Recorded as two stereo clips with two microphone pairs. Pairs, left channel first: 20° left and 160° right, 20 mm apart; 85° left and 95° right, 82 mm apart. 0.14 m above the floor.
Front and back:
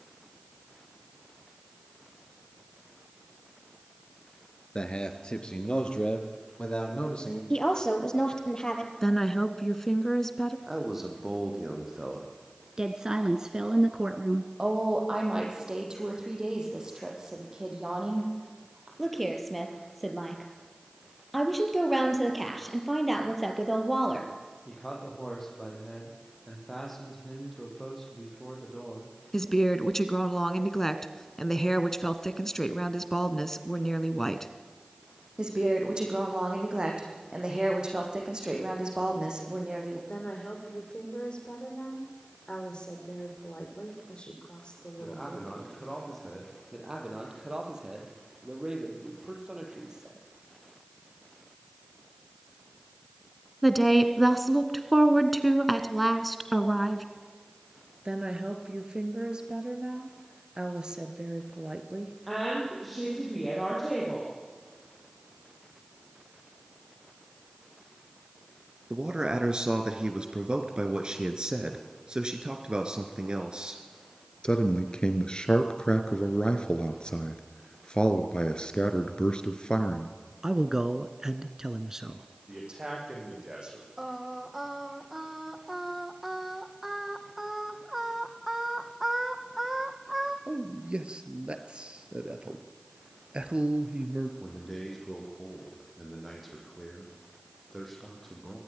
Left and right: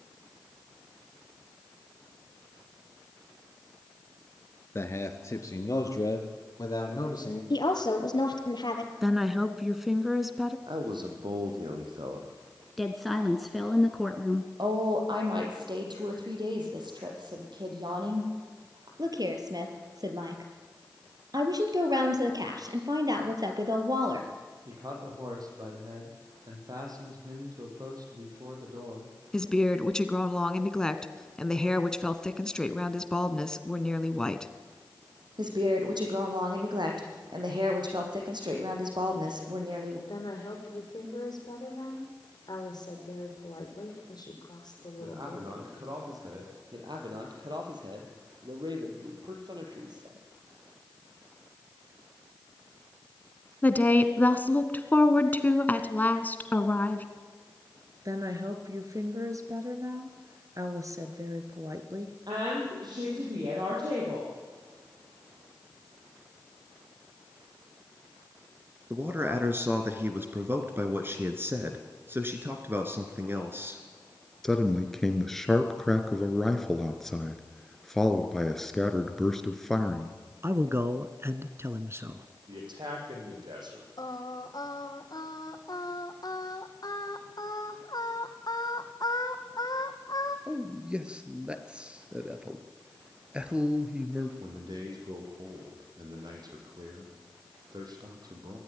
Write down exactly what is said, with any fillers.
The half-tipsy Nozdrev without noticing. He also was not in the habit. Then I hope your finger is better? I was a bold young fellow. Dead silence fell in the courtroom. Oh, I might stay two or three days this trip, said the kid, yawning. Look here, Smith, said Mike. I wish you'd go round to the cache and find out what's up with old Waller. He caught the horse by the head and fastened him to a post before the door. His beard, which had grown long in neglect, and the hair which fell thick and straight round his baldness, were nearly white. His beard, which had grown long in neglect, and the hair which fell thick and straight round his baldness, were nearly... Then I hope your finger is better now? Alice said very politely as she crossed the little... The Avenant cut off his head. The Avenant cut off his head. The raven who perched on a tree said. The day thus looked forward to at last arrived. Then I hope your finger is better now? Alice said very politely. And she is to be at our table. The water adder saw that he was provoked by what she had said, so she talked about something else. Suddenly came the sharp crack of a rifle outside, followed by a scattered burst of firing. I will go and tell him so. The attack in the desert. Uh, uh, uh, uh, uh, uh, uh, oh, yes, let's, said Ethel. Ethel, he murmured. When the days grow cold and the nights are clear, their stalks are broken.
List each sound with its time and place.
4.8 s a man speaking: 40° left, 2 m; by 7.4 s 45° left, 5.5 m
7.5 s a woman speaking: 65° left, 3.5 m
9.0 s a woman speaking: 10° right, 1.2 m
10.7 s a man speaking: 85° right, 5 m
12.8 s a woman speaking: 175° left, 1.3 m
14.6 s a woman speaking: 110° right, 5.5 m
19.0 s a woman speaking: 70° right, 3.5 m
24.6 s a man speaking: 60° right, 6 m
29.3 s a woman speaking: 25° left, 1.2 m
35.4 s a woman speaking: 115° right, 6 m
40.1 s a woman speaking: 55° left, 5 m
45.0 s a man speaking: 60° right, 8 m
46.7 s a man speaking: 110° right, 4.5 m
53.6 s a woman speaking: 100° left, 1.6 m
58.0 s a woman speaking: 130° right, 2.5 m
62.3 s a woman speaking: 70° right, 6.5 m
68.9 s a man speaking: 145° right, 2 m
74.4 s a man speaking: straight ahead, 2 m
80.4 s a man speaking: 120° right, 1.2 m
82.5 s a man speaking: 115° right, 7 m
84.0 s singing: 120° left, 3 m
90.5 s a man speaking: 170° right, 2.0 m
94.4 s a man speaking: 65° right, 6 m